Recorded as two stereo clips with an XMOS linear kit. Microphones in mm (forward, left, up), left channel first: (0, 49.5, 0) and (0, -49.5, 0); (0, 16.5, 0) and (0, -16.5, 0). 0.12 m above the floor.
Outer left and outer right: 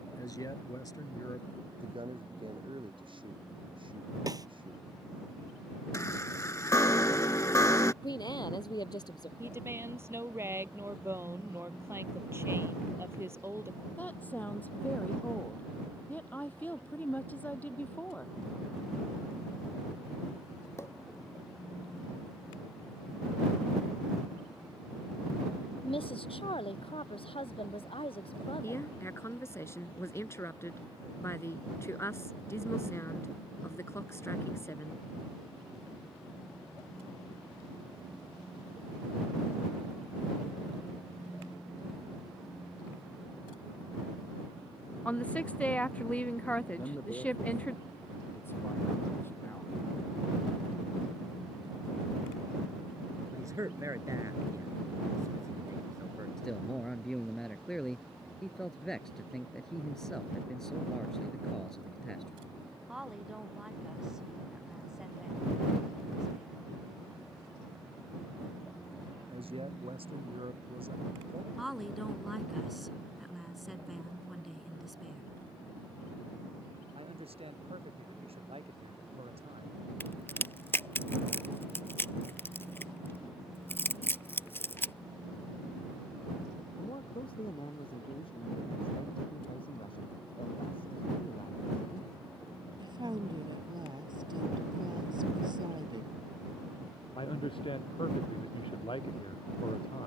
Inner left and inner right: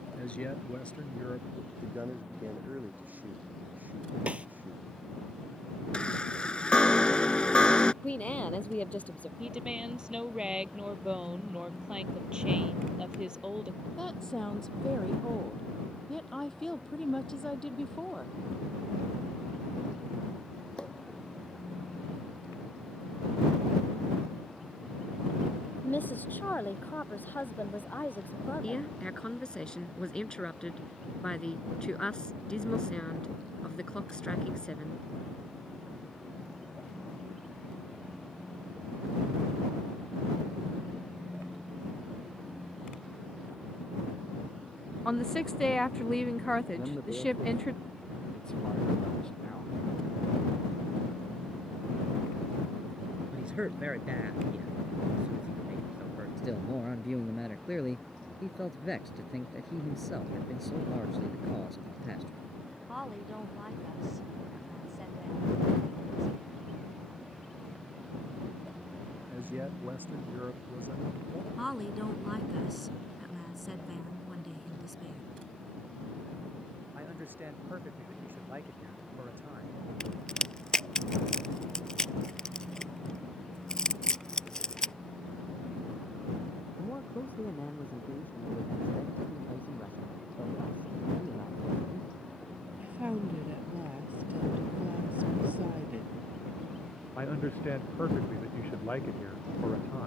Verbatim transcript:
As yet, Western Europe. The gunners began early to shoot. shoot, shoot. Queen Anne, as we have just observed. He demands no rag, nor bone, nor clank of chain of his old. That sounds very old. Yet I feel pretty much as I did before. Missus Charlie Cropper's husband was Isaac's brother. Here, our conversation was interrupted by the, to us, dismal sound of the clock striking seven. On the sixth day after leaving Carthage, the, the ship entered... It's five hours now. But he's hurt very bad, yeah. Still more, on viewing the matter clearly, he felt vexed to think that he himself had been so largely the cause of the catastrophe. Polly don't like us, said Ben. As yet, Western Europe was unequal. Polly don't like us, at last said Van one day in despair. I understand perfectly that you should like it now for a time. Closely a man was engaged in the enticing weapon, so last, many last weeks. I found it at last, and the glass beside it. I understand perfectly that you should like it here for a time.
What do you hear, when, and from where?
0.2 s a man speaking: 40° left (ahead or behind)
1.7 s a man speaking: 60° right (ahead or behind)
4.3 s a snare drum: 40° right (ahead or behind)
5.9 s a chime: 30° left (ahead or behind)
8.0 s a woman speaking: 45° left (ahead or behind)
9.4 s a woman speaking: 25° right (ahead or behind)
14.0 s a woman speaking: 15° left (ahead or behind)
20.8 s a pop: 30° left (ahead or behind)
25.8 s a woman speaking: 70° left (ahead or behind)
28.6 s a woman speaking: 25° left (ahead or behind)
45.0 s a woman speaking: 15° left (ahead or behind)
46.8 s a man speaking: 25° left (ahead or behind)
53.3 s a man speaking: 35° right (ahead or behind)
56.4 s a man speaking: 5° left (ahead or behind)
62.9 s a woman speaking: 5° right (ahead or behind)
69.3 s a man speaking: 70° right (ahead or behind)
71.6 s a woman speaking: centre (ahead or behind)
77.0 s a man speaking: 80° right
80.0 s a crack: 25° left (ahead or behind)
86.8 s a man speaking: 65° left (ahead or behind)
92.8 s a woman speaking: 50° right (ahead or behind)
97.2 s a man speaking: 60° left (ahead or behind)